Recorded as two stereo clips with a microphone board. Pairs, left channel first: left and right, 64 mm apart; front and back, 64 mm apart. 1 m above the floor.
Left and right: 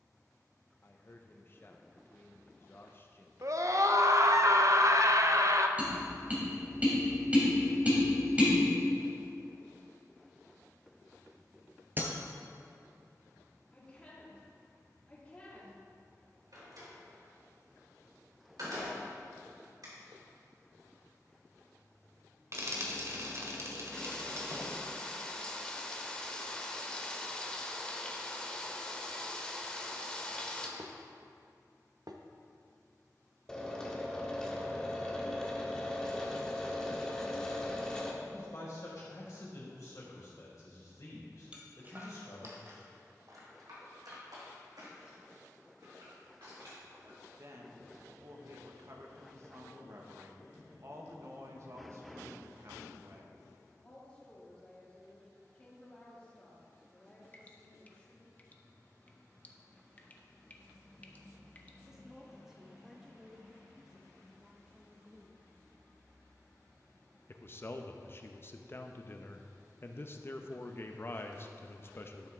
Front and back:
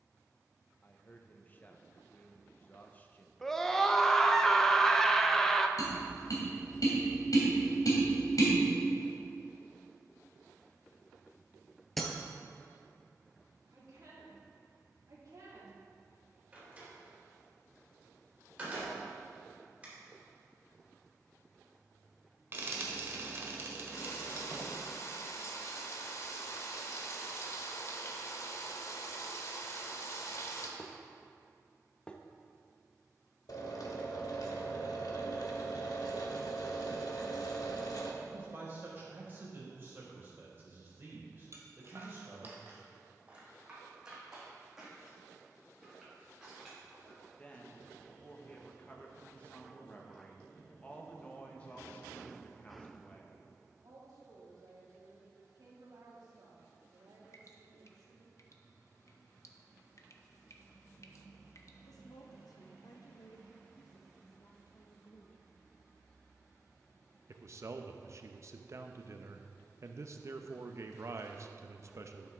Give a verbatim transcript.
It is by such accidental circumstances as these that you discover Then, before he had recovered from his drunken reverie, all the noise, all the screaming had passed away. All the stories I had heard came from our side, where I had listened intently. This multitude agitated her pieces with laughter and glee. It was seldom that she would sit down to dinner, and this therefore gave rise to the special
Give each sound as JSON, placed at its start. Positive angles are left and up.
{"t": 0.8, "sound": "a man speaking", "azimuth_deg": 50, "distance_m": 0.7}
{"t": 3.4, "sound": "a scream", "azimuth_deg": -80, "distance_m": 0.7}
{"t": 5.8, "sound": "tapping", "azimuth_deg": -20, "distance_m": 2.5}
{"t": 12.0, "sound": "breaking glass", "azimuth_deg": -85, "distance_m": 1.1}
{"t": 13.7, "sound": "a woman speaking", "azimuth_deg": 160, "distance_m": 2.5}
{"t": 16.5, "sound": "a door slam", "azimuth_deg": -110, "distance_m": 3.0}
{"t": 22.5, "sound": "frying", "azimuth_deg": -130, "distance_m": 1.4}
{"t": 23.9, "sound": "frying", "azimuth_deg": 15, "distance_m": 0.9}
{"t": 30.8, "sound": "dishes clattering", "azimuth_deg": -70, "distance_m": 0.6}
{"t": 33.5, "sound": "a drill", "azimuth_deg": 10, "distance_m": 1.1}
{"t": 38.2, "sound": "a man speaking", "azimuth_deg": 125, "distance_m": 3.0}
{"t": 41.5, "sound": "footsteps", "azimuth_deg": -160, "distance_m": 1.6}
{"t": 47.4, "sound": "a woman speaking", "azimuth_deg": -65, "distance_m": 1.2}
{"t": 53.8, "sound": "a woman speaking", "azimuth_deg": 160, "distance_m": 2.0}
{"t": 57.3, "sound": "dripping", "azimuth_deg": 30, "distance_m": 0.7}
{"t": 61.9, "sound": "a woman speaking", "azimuth_deg": -10, "distance_m": 0.7}
{"t": 67.3, "sound": "a man speaking", "azimuth_deg": 140, "distance_m": 0.6}